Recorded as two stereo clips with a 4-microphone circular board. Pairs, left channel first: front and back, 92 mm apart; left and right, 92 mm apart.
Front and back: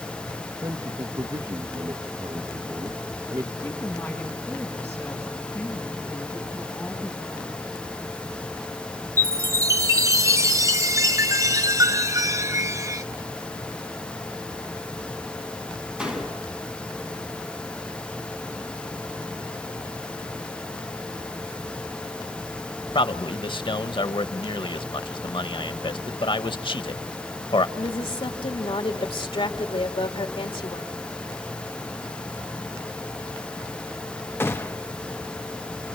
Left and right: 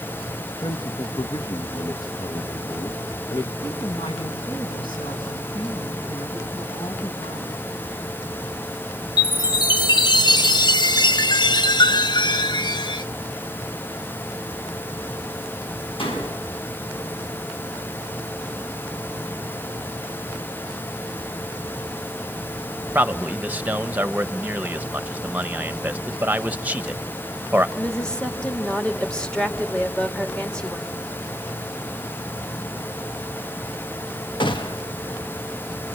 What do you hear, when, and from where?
0.6 s a man speaking: 135° left, 1.1 m
3.6 s a woman speaking: 80° left, 9.5 m
9.2 s a chime: 125° left, 0.8 m
16.0 s a door slam: 100° left, 6.5 m
22.9 s a man speaking: 20° right, 1.2 m
27.8 s a woman speaking: 10° left, 2.5 m
34.4 s a gunshot: 65° left, 1.3 m